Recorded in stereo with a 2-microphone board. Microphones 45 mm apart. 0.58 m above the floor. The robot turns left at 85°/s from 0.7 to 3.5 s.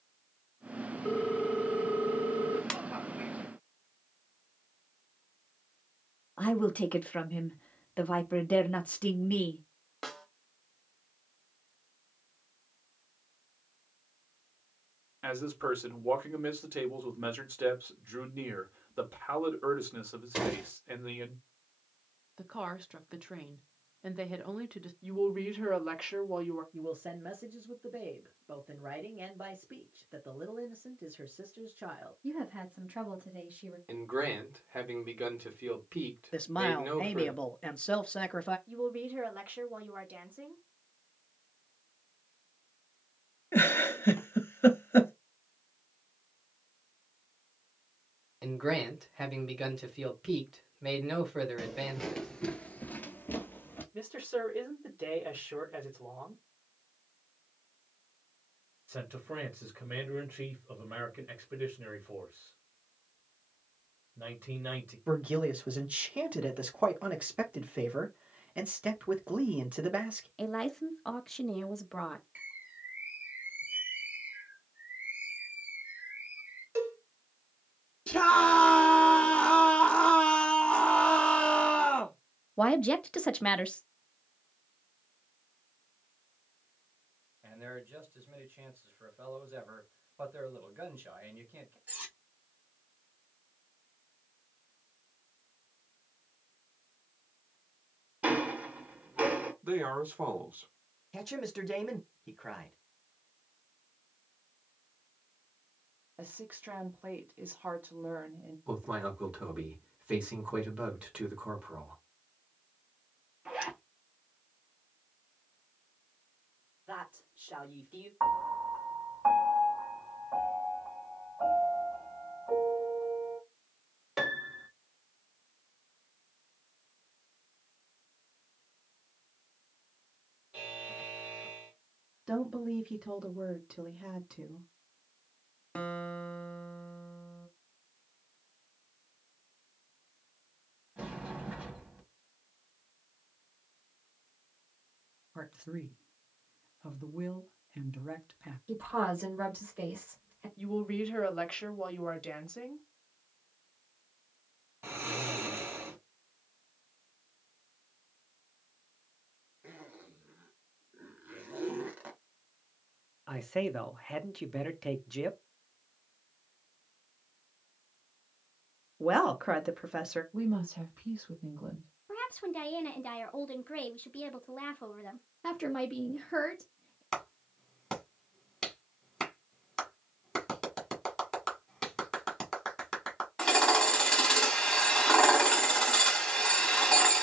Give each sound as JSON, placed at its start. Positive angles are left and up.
{"t": 1.1, "sound": "a ringtone", "azimuth_deg": 35, "distance_m": 1.7}
{"t": 2.7, "sound": "a ringtone", "side_deg": 15, "distance_m": 0.8}
{"t": 6.4, "sound": "a woman speaking", "side_deg": 30, "distance_m": 0.8}
{"t": 10.0, "sound": "a snare drum", "side_deg": 5, "distance_m": 0.8}
{"t": 15.2, "sound": "a man speaking", "side_deg": -60, "distance_m": 1.5}
{"t": 20.3, "sound": "a door slam", "side_deg": -20, "distance_m": 2.5}
{"t": 22.4, "sound": "a woman speaking", "side_deg": -25, "distance_m": 0.7}
{"t": 25.0, "sound": "a woman speaking", "side_deg": -15, "distance_m": 1.0}
{"t": 26.7, "sound": "a man speaking", "side_deg": -50, "distance_m": 0.9}
{"t": 32.2, "sound": "a woman speaking", "side_deg": -35, "distance_m": 1.4}
{"t": 33.9, "sound": "a man speaking", "side_deg": -55, "distance_m": 1.7}
{"t": 36.3, "sound": "a man speaking", "side_deg": 25, "distance_m": 0.6}
{"t": 38.7, "sound": "a woman speaking", "side_deg": -45, "distance_m": 1.3}
{"t": 43.5, "sound": "a giggle", "side_deg": 70, "distance_m": 0.7}
{"t": 48.4, "sound": "a man speaking", "side_deg": -10, "distance_m": 2.0}
{"t": 51.6, "sound": "footsteps", "side_deg": -5, "distance_m": 0.9}
{"t": 53.9, "sound": "a man speaking", "side_deg": -50, "distance_m": 2.0}
{"t": 58.9, "sound": "a man speaking", "side_deg": -55, "distance_m": 2.0}
{"t": 65.1, "sound": "a man speaking", "side_deg": -35, "distance_m": 1.3}
{"t": 70.4, "sound": "a woman speaking", "side_deg": 5, "distance_m": 0.7}
{"t": 72.3, "sound": "a bird", "side_deg": -40, "distance_m": 1.1}
{"t": 76.8, "sound": "a cowbell", "side_deg": -85, "distance_m": 1.6}
{"t": 78.1, "sound": "a scream", "side_deg": 25, "distance_m": 1.2}
{"t": 82.6, "sound": "a woman speaking", "side_deg": 25, "distance_m": 0.6}
{"t": 87.4, "sound": "a man speaking", "side_deg": -60, "distance_m": 2.0}
{"t": 91.9, "sound": "cutlery clinking", "side_deg": -40, "distance_m": 2.0}
{"t": 98.2, "sound": "ticking", "side_deg": -40, "distance_m": 1.0}
{"t": 99.6, "sound": "a man speaking", "side_deg": -45, "distance_m": 1.4}
{"t": 101.1, "sound": "a man speaking", "side_deg": 5, "distance_m": 1.0}
{"t": 106.2, "sound": "a woman speaking", "side_deg": -50, "distance_m": 1.1}
{"t": 108.7, "sound": "a man speaking", "side_deg": -30, "distance_m": 2.0}
{"t": 113.5, "sound": "a zipper", "side_deg": -25, "distance_m": 1.8}
{"t": 116.9, "sound": "a woman speaking", "side_deg": -40, "distance_m": 2.5}
{"t": 118.2, "sound": "a piano", "side_deg": -25, "distance_m": 3.0}
{"t": 124.2, "sound": "a piano", "side_deg": -10, "distance_m": 1.0}
{"t": 130.5, "sound": "a buzzer", "side_deg": -30, "distance_m": 3.0}
{"t": 132.3, "sound": "a woman speaking", "side_deg": -25, "distance_m": 1.0}
{"t": 135.8, "sound": "a guitar", "side_deg": 30, "distance_m": 0.6}
{"t": 141.0, "sound": "a sliding door", "side_deg": -30, "distance_m": 1.7}
{"t": 145.3, "sound": "a man speaking", "side_deg": -25, "distance_m": 0.8}
{"t": 148.7, "sound": "a woman speaking", "side_deg": -50, "distance_m": 2.5}
{"t": 150.6, "sound": "a woman speaking", "side_deg": 20, "distance_m": 0.9}
{"t": 154.8, "sound": "snoring", "side_deg": -70, "distance_m": 1.4}
{"t": 159.6, "sound": "a zipper", "side_deg": -45, "distance_m": 1.2}
{"t": 163.3, "sound": "a man speaking", "side_deg": 5, "distance_m": 0.6}
{"t": 169.0, "sound": "a woman speaking", "side_deg": -15, "distance_m": 0.8}
{"t": 170.3, "sound": "a woman speaking", "side_deg": -55, "distance_m": 2.5}
{"t": 172.1, "sound": "a woman speaking", "side_deg": 35, "distance_m": 0.9}
{"t": 175.4, "sound": "a woman speaking", "side_deg": 10, "distance_m": 0.8}
{"t": 177.1, "sound": "a clap", "side_deg": 10, "distance_m": 1.7}
{"t": 183.4, "sound": "hammering", "side_deg": 15, "distance_m": 1.4}